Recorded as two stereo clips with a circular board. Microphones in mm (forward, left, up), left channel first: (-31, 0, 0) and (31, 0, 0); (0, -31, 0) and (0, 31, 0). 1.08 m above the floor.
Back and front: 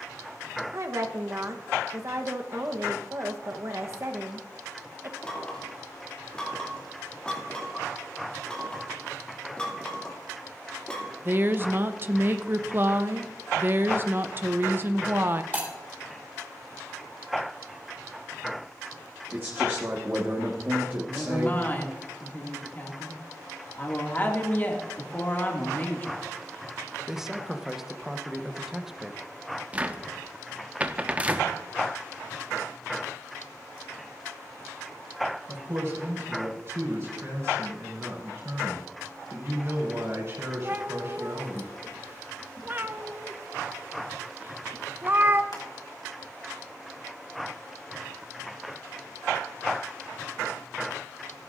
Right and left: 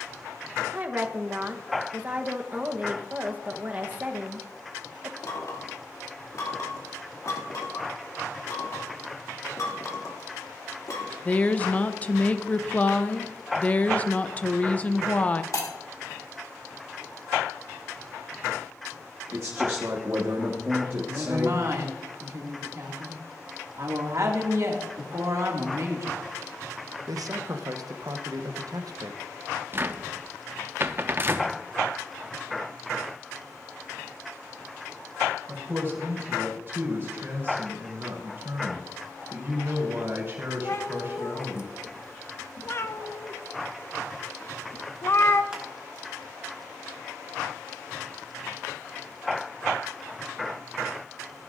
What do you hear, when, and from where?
0.7 s a woman speaking: 35° left, 1.0 m
5.2 s knocking: 105° right, 2.5 m
11.2 s a woman speaking: 35° right, 0.6 m
15.5 s breaking glass: 65° right, 2 m
19.3 s a man speaking: 50° left, 1.5 m
21.1 s a woman speaking: 120° left, 2 m
27.1 s a man speaking: 85° left, 1.0 m
29.7 s a cupboard door: 55° left, 0.6 m
35.5 s a man speaking: 40° left, 4 m
40.6 s a cat meowing: 50° right, 0.6 m
45.5 s crushing: 165° left, 1.9 m